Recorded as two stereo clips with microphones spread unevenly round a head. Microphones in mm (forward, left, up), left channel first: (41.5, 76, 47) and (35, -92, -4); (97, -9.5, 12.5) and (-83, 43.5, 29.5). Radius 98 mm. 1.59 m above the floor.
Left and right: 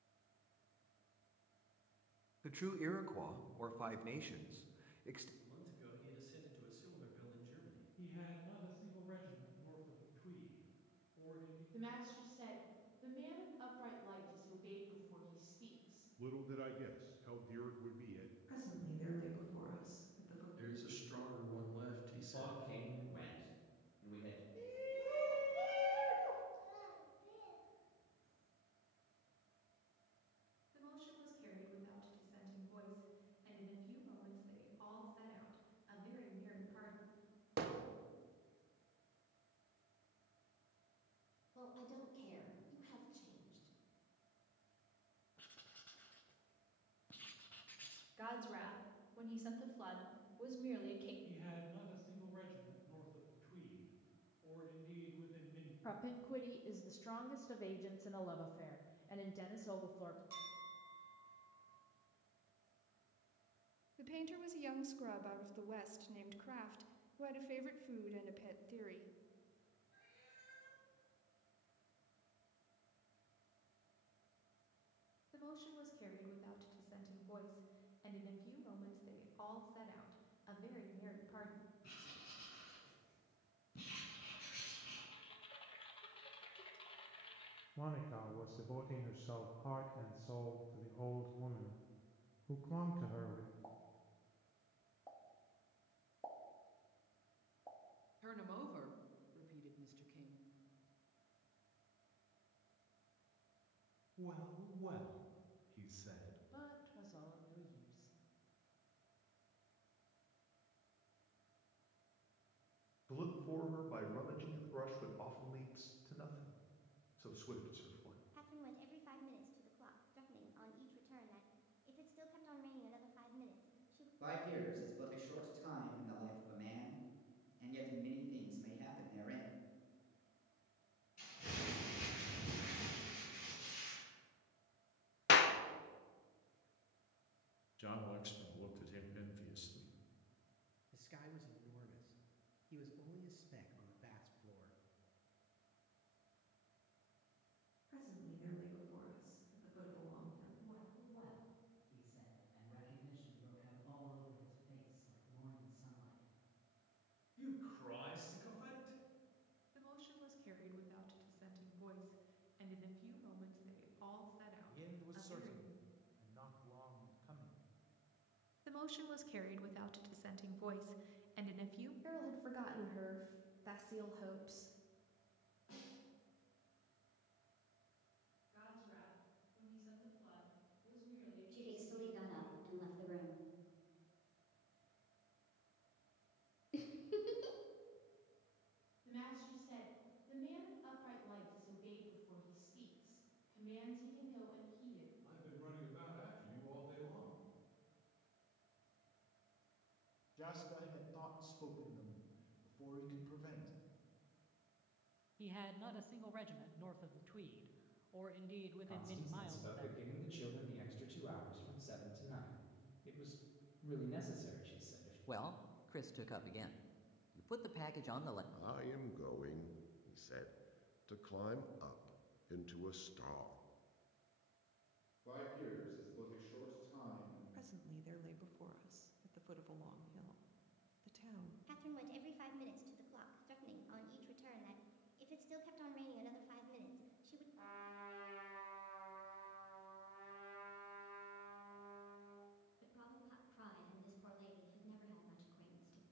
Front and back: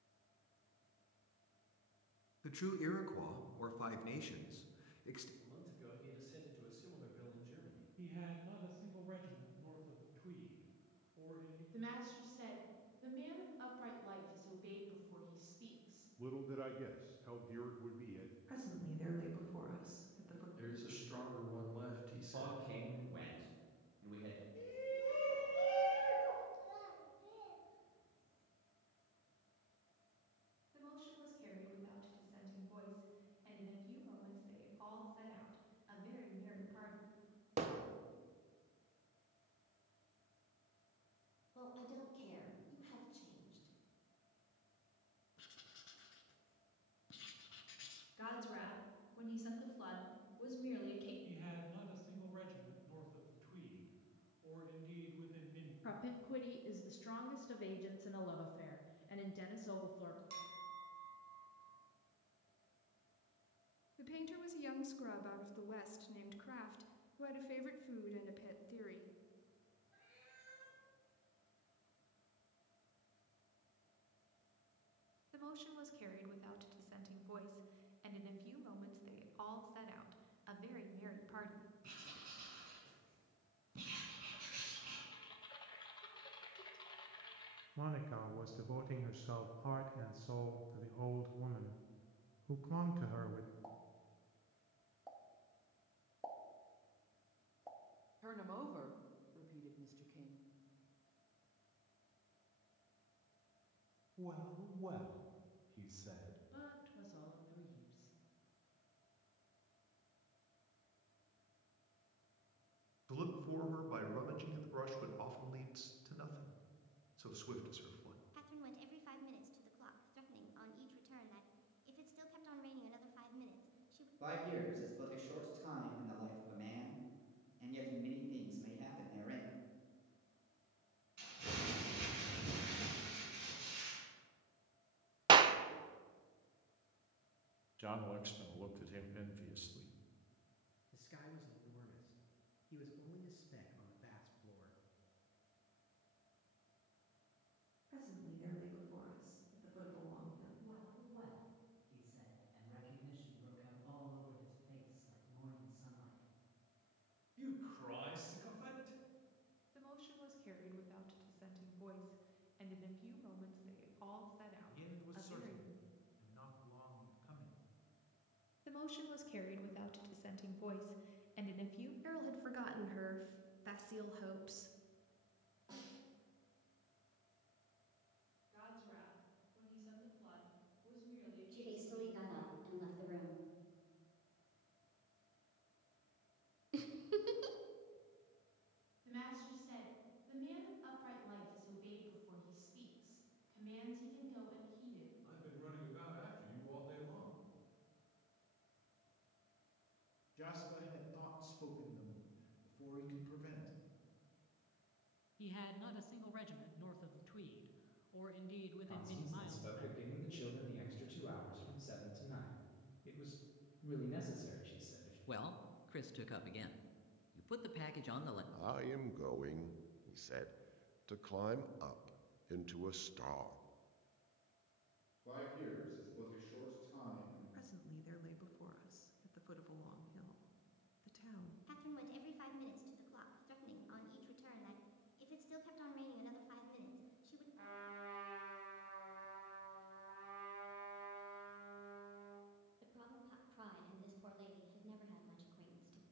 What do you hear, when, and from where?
2.4 s a man speaking: 5° right, 1.0 m
5.4 s a man speaking: 120° right, 4 m
8.0 s a man speaking: 120° left, 1.5 m
11.7 s a woman speaking: 160° right, 3.5 m
16.2 s a man speaking: 115° right, 0.8 m
18.5 s a woman speaking: 80° left, 2.5 m
20.6 s a man speaking: 110° right, 3 m
22.3 s a man speaking: 130° left, 2.0 m
24.6 s a shout: 20° left, 1.9 m
26.5 s a child speaking: 100° left, 4 m
30.7 s a woman speaking: 120° right, 4.5 m
37.6 s hammering: 140° right, 0.9 m
41.5 s a woman speaking: 45° left, 3 m
45.4 s writing: 5° left, 1.0 m
48.2 s a woman speaking: 10° right, 3 m
51.2 s a man speaking: 170° left, 3 m
55.8 s a woman speaking: 15° left, 0.8 m
60.3 s a clink: 175° right, 4 m
64.0 s a woman speaking: 50° right, 0.9 m
69.9 s a cat meowing: 80° left, 4 m
75.3 s a woman speaking: 160° left, 1.2 m
81.8 s writing: 120° left, 4 m
85.1 s typing on a keyboard: 50° left, 0.8 m
87.8 s a man speaking: 160° left, 0.7 m
93.6 s a pop: 85° left, 1.0 m
98.2 s a woman speaking: 120° right, 1.1 m
104.2 s a man speaking: 125° right, 1.4 m
106.5 s a woman speaking: 20° left, 1.5 m
113.1 s a man speaking: 165° left, 1.6 m
118.3 s a woman speaking: 170° right, 1.0 m
124.2 s a man speaking: 140° right, 2 m
131.2 s crumpling: 135° left, 6 m
135.3 s a clap: 100° left, 0.5 m
137.8 s a man speaking: 85° left, 1.2 m
140.9 s a man speaking: 50° right, 0.9 m
147.9 s a woman speaking: 115° left, 3 m
150.6 s a man speaking: 135° left, 3.5 m
157.4 s a man speaking: 115° left, 3.5 m
159.8 s a woman speaking: 110° right, 2 m
164.7 s a man speaking: 20° right, 1.6 m
168.7 s a woman speaking: 75° right, 0.9 m
172.0 s a woman speaking: 170° right, 1.2 m
175.7 s a snare drum: 95° left, 3.5 m
178.5 s a woman speaking: 105° left, 5 m
181.5 s a woman speaking: 145° right, 3.5 m
186.7 s a giggle: 140° left, 0.9 m
189.1 s a woman speaking: 155° left, 4.5 m
195.2 s a man speaking: 170° right, 5 m
200.4 s a man speaking: 25° left, 2.5 m
205.4 s a man speaking: 5° right, 1.0 m
208.9 s a man speaking: 35° left, 1.8 m
215.3 s a man speaking: 15° left, 0.7 m
218.5 s a man speaking: 125° left, 0.5 m
225.2 s a man speaking: 40° left, 3 m
227.5 s a woman speaking: 30° right, 0.8 m
231.7 s a woman speaking: 45° right, 1.4 m
237.6 s a trumpet: 165° right, 3.5 m
242.8 s a woman speaking: 100° left, 2.5 m